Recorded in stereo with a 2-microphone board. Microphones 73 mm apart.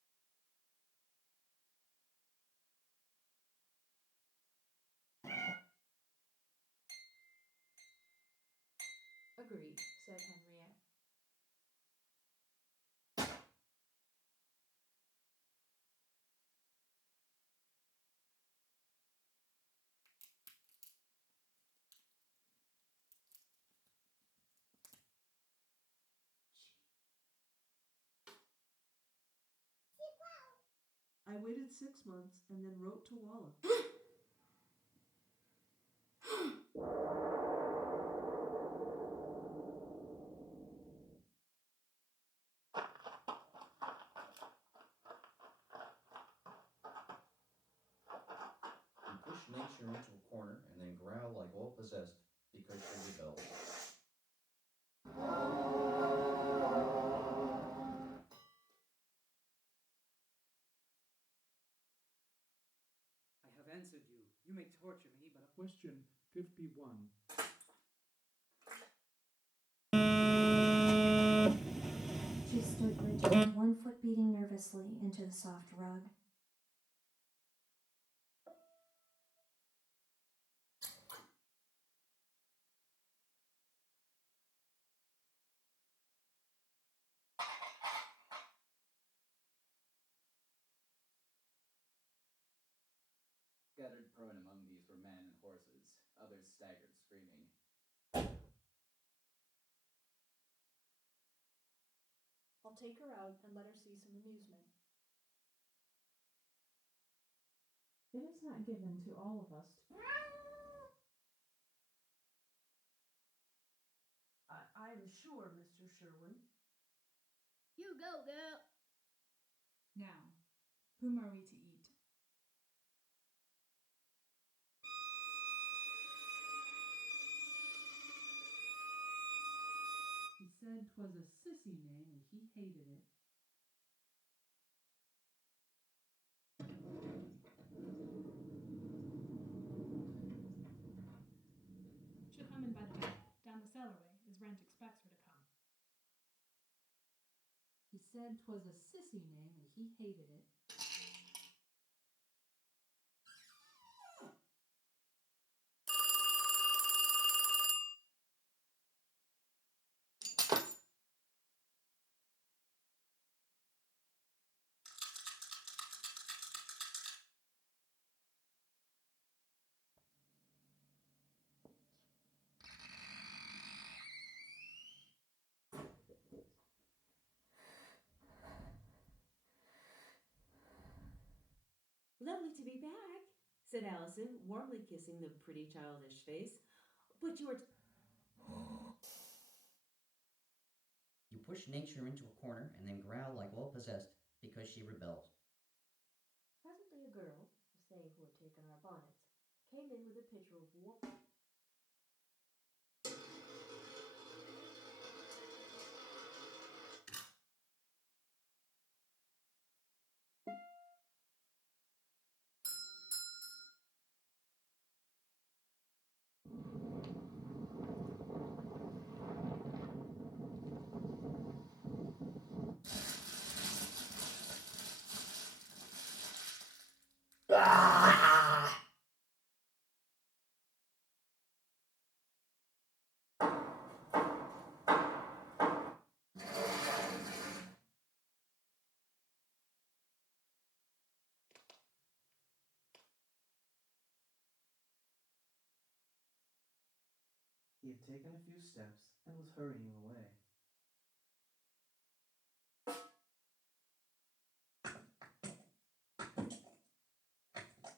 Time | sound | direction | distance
5.2 | a cat meowing | 45° left (ahead or behind) | 1.1 m
6.9 | a clink | 75° right (ahead or behind) | 5 m
9.4 | a woman speaking | 70° right (ahead or behind) | 3.5 m
13.2 | a gunshot | 65° right (ahead or behind) | 4 m
20.1 | a crack | 55° right (ahead or behind) | 1.7 m
26.5 | whispering | 70° right (ahead or behind) | 3.5 m
28.3 | a snare drum | 15° right (ahead or behind) | 1.7 m
29.9 | a child speaking | 25° right (ahead or behind) | 3 m
31.3 | a woman speaking | 15° right (ahead or behind) | 1.8 m
33.6 | a gasp | 45° right (ahead or behind) | 2.5 m
36.8 | an explosion | 85° right | 6 m
42.7 | running footsteps | 80° right | 1.0 m
49.1 | a man speaking | 65° right (ahead or behind) | 4.5 m
52.7 | writing | 75° right (ahead or behind) | 5.5 m
55.0 | singing | 60° right (ahead or behind) | 3.5 m
58.3 | a bell | 75° right (ahead or behind) | 5 m
63.4 | a man speaking | 35° right (ahead or behind) | 1.8 m
65.6 | a man speaking | 15° right (ahead or behind) | 1.1 m
67.3 | crushing | 80° right | 6 m
69.9 | a phone buzzing | 10° right (ahead or behind) | 0.5 m
72.5 | a woman speaking | 75° right (ahead or behind) | 5.5 m
78.5 | a piano | 35° right (ahead or behind) | 1.8 m
80.8 | scissors | 65° right (ahead or behind) | 4.5 m
87.4 | dishes clattering | 75° right (ahead or behind) | 6 m
93.8 | a man speaking | 80° right | 5.5 m
98.1 | a door slam | 80° right | 5 m
102.6 | a woman speaking | 65° right (ahead or behind) | 3 m
108.1 | a woman speaking | 50° right (ahead or behind) | 3 m
109.9 | a cat meowing | 80° right | 4.5 m
114.5 | a woman speaking | 70° right (ahead or behind) | 5 m
117.8 | a child speaking | 15° right (ahead or behind) | 0.7 m
120.0 | a woman speaking | 45° right (ahead or behind) | 2.5 m
124.8 | a violin | 45° right (ahead or behind) | 1.2 m
130.4 | a woman speaking | 25° right (ahead or behind) | 2.0 m
136.6 | a sliding door | 45° right (ahead or behind) | 2.5 m
142.3 | a woman speaking | 5° right (ahead or behind) | 2.5 m
147.9 | a woman speaking | 60° right (ahead or behind) | 3 m
150.7 | a rattle | 75° right (ahead or behind) | 1.4 m
153.2 | a cupboard door | 60° right (ahead or behind) | 3.5 m
155.9 | a phone ringing | 5° left (ahead or behind) | 0.6 m
160.2 | breaking glass | 65° right (ahead or behind) | 1.0 m
164.8 | a rattle | 10° right (ahead or behind) | 2.5 m
170.0 | writing | 70° right (ahead or behind) | 1.0 m
175.7 | breathing | 70° right (ahead or behind) | 4.5 m
182.2 | a woman speaking | 30° right (ahead or behind) | 2.5 m
187.7 | breathing | 40° right (ahead or behind) | 0.6 m
189.0 | frying | 55° right (ahead or behind) | 1.7 m
191.3 | a man speaking | 15° left (ahead or behind) | 1.5 m
196.6 | a woman speaking | 65° right (ahead or behind) | 3.5 m
201.0 | a snare drum | 60° right (ahead or behind) | 2.5 m
203.0 | a dropped coin | 90° right | 5 m
207.1 | a camera shutter | 10° left (ahead or behind) | 1.7 m
210.5 | a guitar | 60° right (ahead or behind) | 1.1 m
212.6 | a doorbell | 55° right (ahead or behind) | 4 m
216.4 | snoring | 65° right (ahead or behind) | 1.0 m
222.8 | crumpling | 60° right (ahead or behind) | 3 m
227.5 | a scream | 45° right (ahead or behind) | 3 m
233.4 | hammering | 75° right (ahead or behind) | 4 m
236.3 | a sliding door | 65° right (ahead or behind) | 5.5 m
241.5 | a crack | 15° right (ahead or behind) | 1.6 m
247.8 | a man speaking | 75° right (ahead or behind) | 4.5 m
252.9 | a snare drum | 80° right | 5 m
254.8 | a thud | 80° right | 5 m